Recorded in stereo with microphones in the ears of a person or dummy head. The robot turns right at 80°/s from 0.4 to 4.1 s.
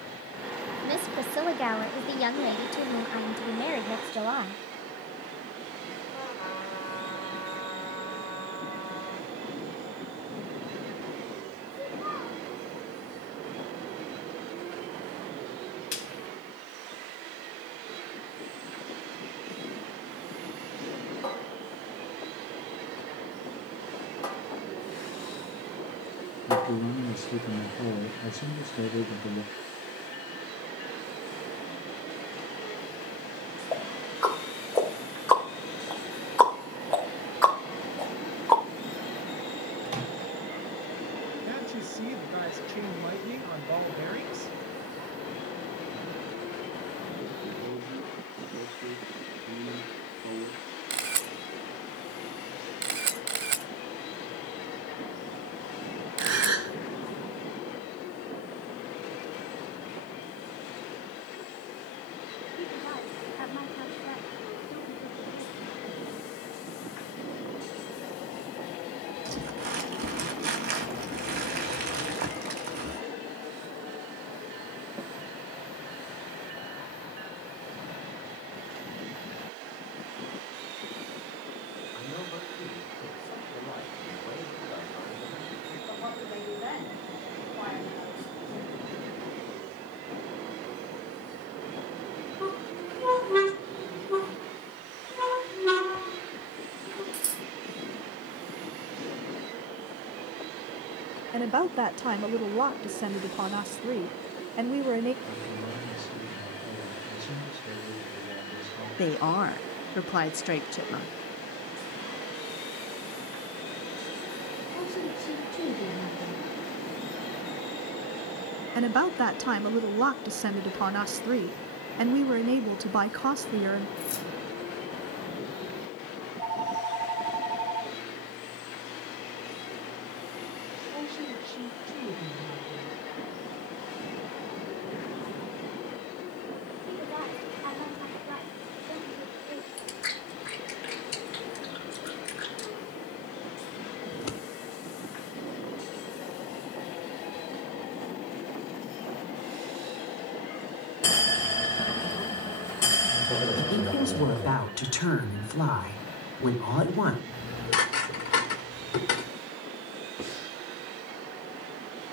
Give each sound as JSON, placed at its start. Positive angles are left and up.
{"t": 0.8, "sound": "a woman speaking", "azimuth_deg": -60, "distance_m": 0.9}
{"t": 6.1, "sound": "a trumpet", "side_deg": 15, "distance_m": 9.5}
{"t": 11.7, "sound": "a child speaking", "side_deg": -10, "distance_m": 3.0}
{"t": 15.9, "sound": "frying", "side_deg": 40, "distance_m": 3.0}
{"t": 21.2, "sound": "a cupboard door", "side_deg": 15, "distance_m": 2.5}
{"t": 26.5, "sound": "a man speaking", "side_deg": 45, "distance_m": 1.9}
{"t": 33.7, "sound": "ticking", "side_deg": 10, "distance_m": 4.5}
{"t": 39.9, "sound": "a microwave", "side_deg": -30, "distance_m": 2.0}
{"t": 41.5, "sound": "a woman speaking", "side_deg": -50, "distance_m": 1.2}
{"t": 47.4, "sound": "a man speaking", "side_deg": -50, "distance_m": 3.0}
{"t": 50.9, "sound": "a camera shutter", "side_deg": -55, "distance_m": 1.6}
{"t": 56.2, "sound": "a gasp", "side_deg": -75, "distance_m": 2.0}
{"t": 62.6, "sound": "a woman speaking", "side_deg": 50, "distance_m": 1.0}
{"t": 69.2, "sound": "crumpling", "side_deg": -45, "distance_m": 2.0}
{"t": 75.0, "sound": "a snare drum", "side_deg": -10, "distance_m": 1.6}
{"t": 81.9, "sound": "a man speaking", "side_deg": 25, "distance_m": 7.0}
{"t": 85.9, "sound": "a woman speaking", "side_deg": 10, "distance_m": 5.5}
{"t": 92.4, "sound": "a squeak", "side_deg": -10, "distance_m": 3.0}
{"t": 97.1, "sound": "scissors", "side_deg": -45, "distance_m": 2.5}
{"t": 101.3, "sound": "a woman speaking", "side_deg": -30, "distance_m": 0.5}
{"t": 105.2, "sound": "a man speaking", "side_deg": -10, "distance_m": 9.0}
{"t": 109.0, "sound": "a woman speaking", "side_deg": 50, "distance_m": 0.7}
{"t": 114.7, "sound": "a woman speaking", "side_deg": 45, "distance_m": 3.5}
{"t": 118.8, "sound": "a woman speaking", "side_deg": -70, "distance_m": 0.6}
{"t": 124.0, "sound": "keys jangling", "side_deg": 40, "distance_m": 5.0}
{"t": 126.2, "sound": "a phone ringing", "side_deg": -20, "distance_m": 3.5}
{"t": 130.9, "sound": "a woman speaking", "side_deg": -15, "distance_m": 4.5}
{"t": 136.8, "sound": "a woman speaking", "side_deg": -25, "distance_m": 5.5}
{"t": 139.8, "sound": "chewing", "side_deg": 50, "distance_m": 3.5}
{"t": 144.1, "sound": "scissors", "side_deg": 85, "distance_m": 2.0}
{"t": 151.0, "sound": "a bell", "side_deg": 15, "distance_m": 1.1}
{"t": 153.6, "sound": "a woman speaking", "side_deg": 85, "distance_m": 2.5}
{"t": 157.3, "sound": "dishes clattering", "side_deg": 70, "distance_m": 2.5}
{"t": 160.2, "sound": "breathing", "side_deg": -10, "distance_m": 3.0}